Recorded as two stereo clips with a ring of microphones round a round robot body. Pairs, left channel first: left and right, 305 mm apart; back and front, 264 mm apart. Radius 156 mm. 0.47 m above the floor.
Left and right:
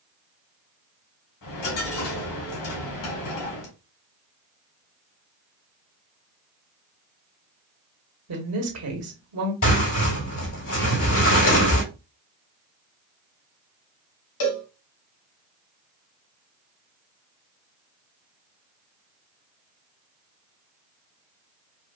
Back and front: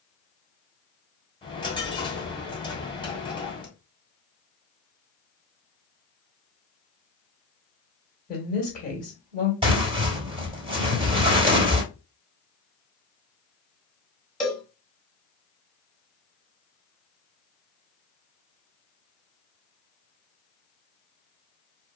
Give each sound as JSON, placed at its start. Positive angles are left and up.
{"t": 1.4, "sound": "a dropped coin", "azimuth_deg": 110, "distance_m": 1.6}
{"t": 8.3, "sound": "a woman speaking", "azimuth_deg": -120, "distance_m": 1.9}
{"t": 9.6, "sound": "tearing paper", "azimuth_deg": 65, "distance_m": 3.0}
{"t": 14.4, "sound": "a cowbell", "azimuth_deg": 90, "distance_m": 2.5}